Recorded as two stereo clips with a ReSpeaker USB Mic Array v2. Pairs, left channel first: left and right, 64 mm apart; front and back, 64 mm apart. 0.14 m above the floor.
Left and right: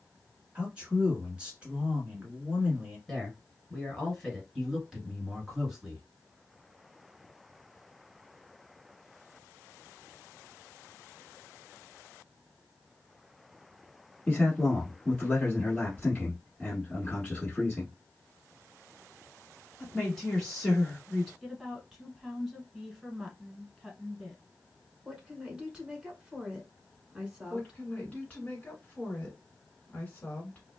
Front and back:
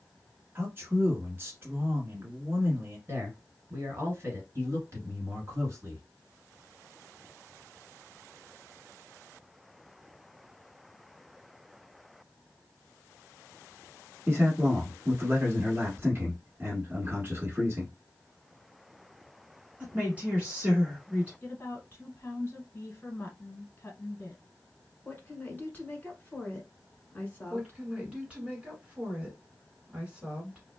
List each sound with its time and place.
0.6 s a man speaking: 150° right, 1.4 m
3.1 s a man speaking: 165° left, 1.8 m
4.5 s a man speaking: 175° right, 1.5 m
14.3 s a man speaking: 160° left, 1.2 m
19.8 s a woman speaking: 160° left, 1.6 m
21.4 s a woman speaking: 5° right, 1.2 m
25.1 s a woman speaking: 30° right, 1.1 m
27.5 s a woman speaking: 135° left, 1.6 m